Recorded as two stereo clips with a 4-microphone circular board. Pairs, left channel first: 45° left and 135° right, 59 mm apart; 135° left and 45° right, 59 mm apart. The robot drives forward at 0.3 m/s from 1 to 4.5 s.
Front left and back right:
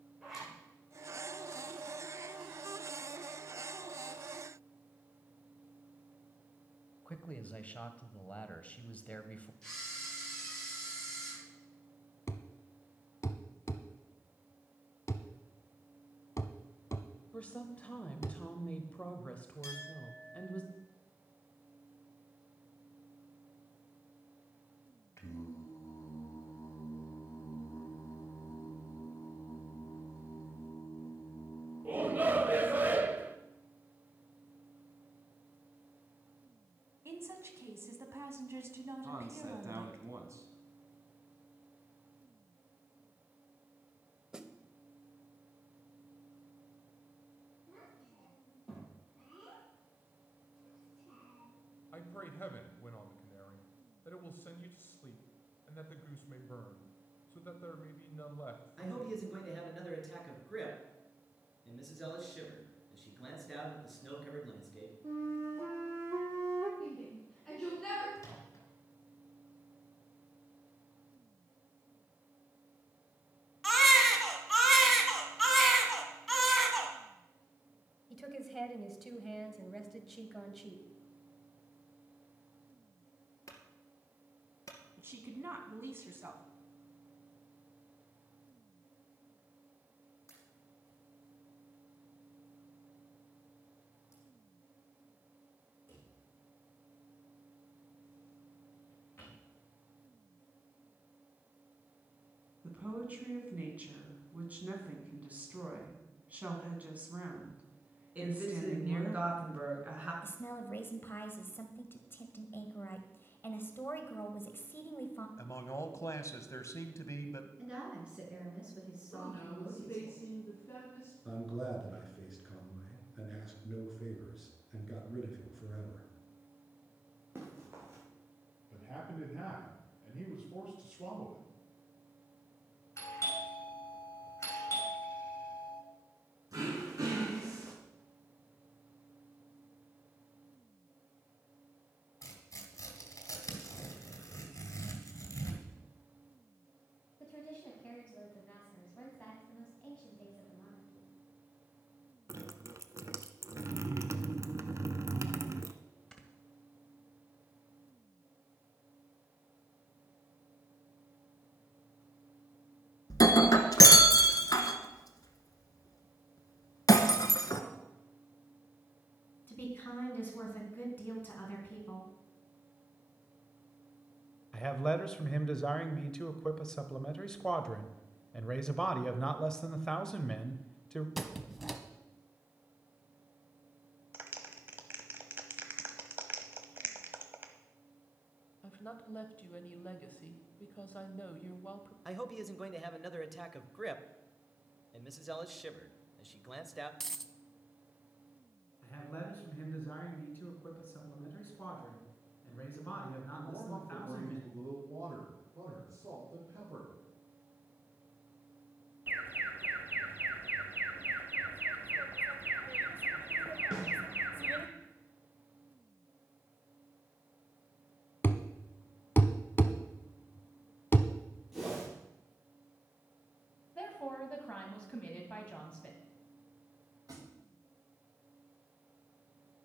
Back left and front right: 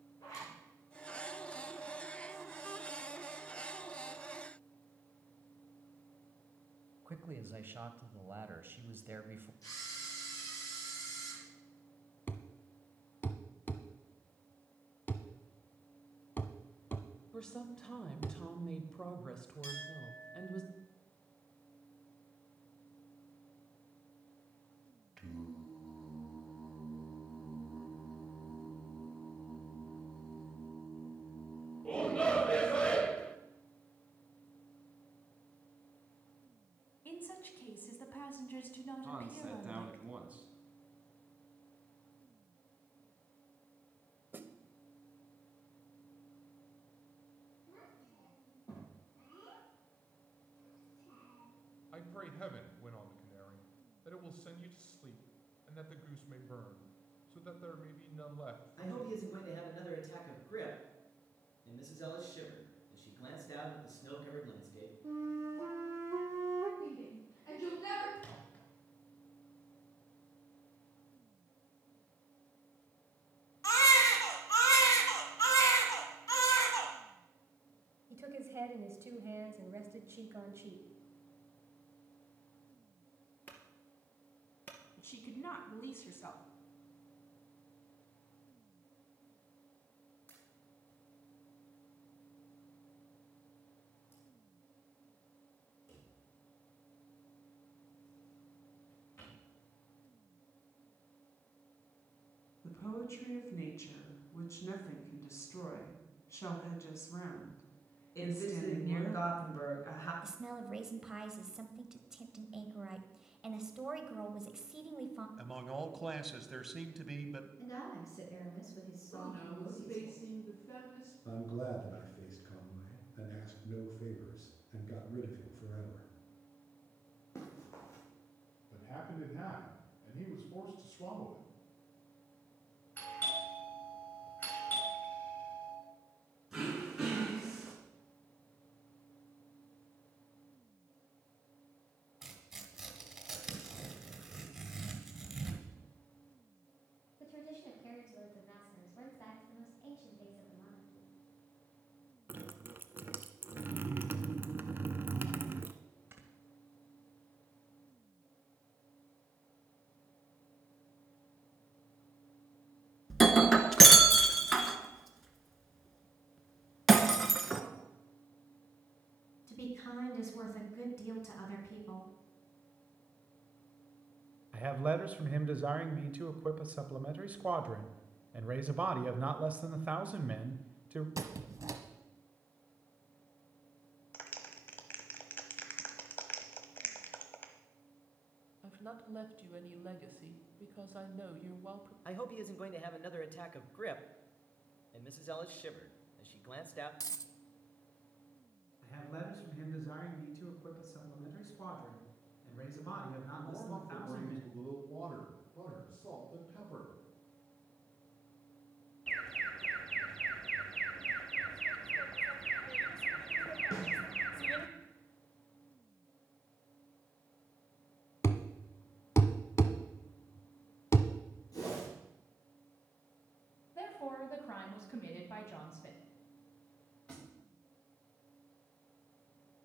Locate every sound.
0.2 s a zipper: 140° left, 8.5 m
7.0 s a man speaking: 15° right, 1.2 m
9.6 s a camera shutter: 125° left, 7 m
12.3 s a thud: 80° left, 0.9 m
17.3 s a woman speaking: 75° left, 1.2 m
19.6 s a clink: 85° left, 4.5 m
25.2 s singing: 50° left, 1.9 m
31.9 s a shout: 165° right, 1.0 m
37.0 s a woman speaking: 170° right, 1.9 m
39.0 s a man speaking: 110° right, 2 m
44.3 s a snare drum: 65° right, 0.8 m
47.7 s a child speaking: 135° left, 7.5 m
51.9 s a man speaking: 70° left, 1.1 m
58.8 s a man speaking: 135° left, 4 m
65.0 s a flute: 90° right, 3.5 m
66.8 s a shout: 125° left, 3.5 m
68.2 s a microwave: 75° left, 4 m
73.6 s a baby crying: 135° left, 2.0 m
78.1 s a woman speaking: 50° right, 1.9 m
83.5 s a clunk: 75° left, 1.9 m
85.0 s a woman speaking: straight behind, 2 m
90.3 s a pop: 85° left, 6.5 m
95.9 s a drawer: 100° left, 5.5 m
102.6 s a woman speaking: 165° left, 3 m
108.2 s a woman speaking: 160° left, 4 m
110.2 s a woman speaking: 30° left, 1.6 m
115.4 s a man speaking: 40° left, 1.4 m
117.6 s a woman speaking: 155° left, 5 m
119.1 s a woman speaking: 90° left, 3.5 m
121.2 s a man speaking: 140° left, 5 m
127.3 s running footsteps: 175° left, 5.5 m
128.7 s a man speaking: 150° left, 6 m
133.0 s a doorbell: 85° left, 5.5 m
136.5 s throat clearing: 130° right, 4 m
142.2 s tearing paper: 40° left, 2.5 m
147.2 s a woman speaking: 110° left, 2.5 m
152.3 s dripping: 100° right, 0.7 m
156.1 s snoring: 30° right, 1.7 m
163.1 s breaking glass: 50° left, 1.3 m
169.5 s a woman speaking: 100° left, 3.5 m
174.5 s a man speaking: 25° right, 1.0 m
181.2 s a squeak: 45° right, 1.1 m
184.1 s a clap: straight behind, 1.2 m
188.6 s a woman speaking: 5° right, 1.3 m
192.1 s a man speaking: 140° left, 0.9 m
197.0 s a dropped coin: 130° left, 0.6 m
198.8 s a man speaking: 100° left, 3.5 m
203.4 s a man speaking: 165° right, 7 m
209.1 s an alarm: 155° right, 1.1 m
213.7 s a snare drum: 150° left, 4.5 m
218.2 s a thud: 100° left, 0.8 m
221.5 s a whoosh: 140° left, 6 m
223.8 s a woman speaking: 110° left, 1.9 m
227.1 s a thud: 155° right, 5.5 m